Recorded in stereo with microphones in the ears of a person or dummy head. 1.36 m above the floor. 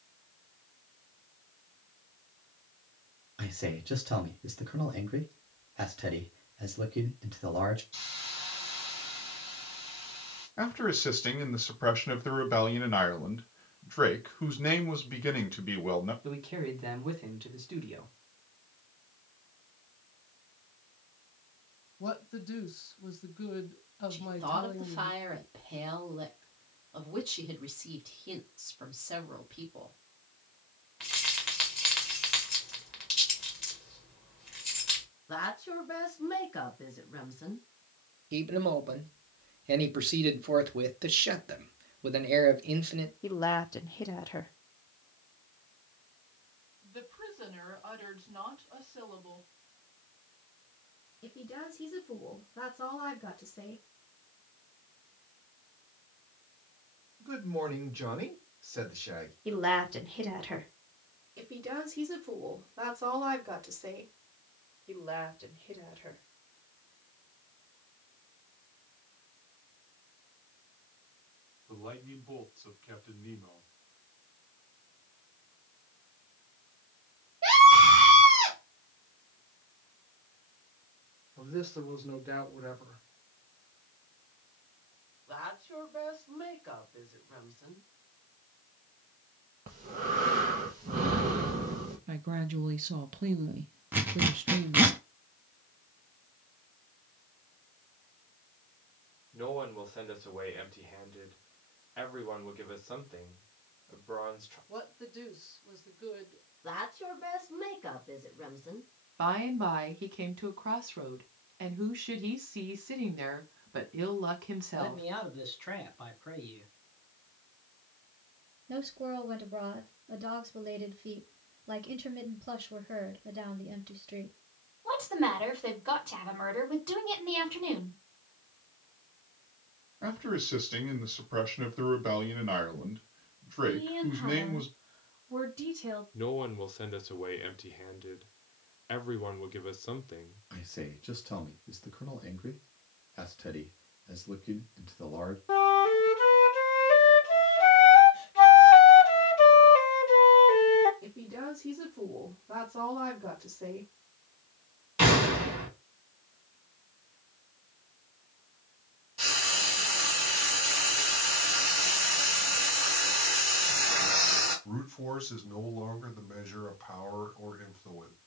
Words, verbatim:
I say, just tell me, is the Colonel angry? Asked Teddy, as looking into the large... After assisting in the suppression of the rebellion in Ireland, Drake, whose name was beginning to be well known... Louis carried them with him to the studio. What the deuce was the good of she my thought of the you? fire at Pale Lick, of which she had received hints from several people. That's your best makeup, is it, Remsen? Keeping them open. And he proceeded forthwith to shut them, with an air of infinite... He laughed and hit at her. The prisoner uttered not a syllable. If he does, he's a fool. That's all I've got to say. Good morning, Johnny, said the Shag. He laughed and hit at her. If he does, he's a fool. That's all I've got to say. He laughed and hit at her. The lightning bolts of Captain Nemo. Of this there was no doubt whatever. That's your best makeup, is it, Remsen? I gradually saw plainly, clear streaming. No one will send us away empty-handed. Everyone will give us something. A bronze... Tr- what the deuce was the good... That's your best makeup, is it, Remsen? By and by he came to a crossroad, and who should he see sitting there but Ill Luck himself? Let me out of this trap, I pray you. No squirrel went abroad. A dog's belated feet, like intermittent plush, were heard adown the empty street. What's the matter if they've got to have a murder with doing it in the afternoon? After assisting in the suppression of the rebellion in Ireland, Drake, whose Hannah name was... were detailed. No one will send us away empty-handed. Everyone will give us something. I say, just tell me, is the Colonel angry? Asked Teddy, as looking into the large... If he does, he's a fool. That's all I've got to say. Brute force is no longer the measure of power or influence.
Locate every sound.
3.4 s a man speaking: 35° right (ahead or behind), 1.5 m
7.9 s a hiss: 20° right (ahead or behind), 4.5 m
10.6 s a man speaking: 15° left (ahead or behind), 1.3 m
16.2 s a man speaking: 30° right (ahead or behind), 2.5 m
22.0 s a woman speaking: 70° left (ahead or behind), 0.7 m
24.1 s a woman speaking: 25° right (ahead or behind), 1.6 m
31.0 s keys jangling: centre (ahead or behind), 1.5 m
35.3 s a woman speaking: 10° left (ahead or behind), 2 m
38.3 s a man speaking: 55° right (ahead or behind), 0.9 m
43.2 s a woman speaking: 20° left (ahead or behind), 0.5 m
46.8 s a woman speaking: 25° right (ahead or behind), 3.5 m
51.2 s a woman speaking: 15° left (ahead or behind), 1.7 m
57.2 s a man speaking: 15° right (ahead or behind), 1.8 m
59.5 s a woman speaking: centre (ahead or behind), 1.4 m
61.4 s a woman speaking: 20° right (ahead or behind), 2.5 m
64.9 s a woman speaking: 10° right (ahead or behind), 4 m
71.7 s a man speaking: 10° right (ahead or behind), 3.5 m
77.4 s a scream: 30° right (ahead or behind), 1.1 m
81.4 s a man speaking: 15° right (ahead or behind), 2.5 m
85.3 s a woman speaking: 10° right (ahead or behind), 2.5 m
89.7 s breathing: 40° right (ahead or behind), 0.9 m
92.1 s a woman speaking: 50° right (ahead or behind), 0.5 m
93.9 s a zipper: 15° right (ahead or behind), 0.5 m
99.3 s a man speaking: centre (ahead or behind), 2.5 m
104.7 s a woman speaking: centre (ahead or behind), 2.5 m
106.6 s a woman speaking: centre (ahead or behind), 3 m
109.2 s a woman speaking: 55° right (ahead or behind), 1.0 m
114.8 s a man speaking: 10° left (ahead or behind), 2 m
118.7 s a woman speaking: 60° right (ahead or behind), 0.9 m
124.8 s a woman speaking: 10° right (ahead or behind), 3 m
130.0 s a man speaking: 25° right (ahead or behind), 2.5 m
133.7 s a woman speaking: 15° right (ahead or behind), 1.5 m
136.1 s a man speaking: 25° left (ahead or behind), 0.7 m
140.5 s a man speaking: 10° left (ahead or behind), 2.5 m
145.5 s a flute: 30° left (ahead or behind), 0.6 m
151.0 s a woman speaking: 20° right (ahead or behind), 1.9 m
155.0 s an explosion: 10° right (ahead or behind), 2.5 m
159.2 s frying: 25° right (ahead or behind), 1.9 m
164.7 s a man speaking: 5° left (ahead or behind), 1.8 m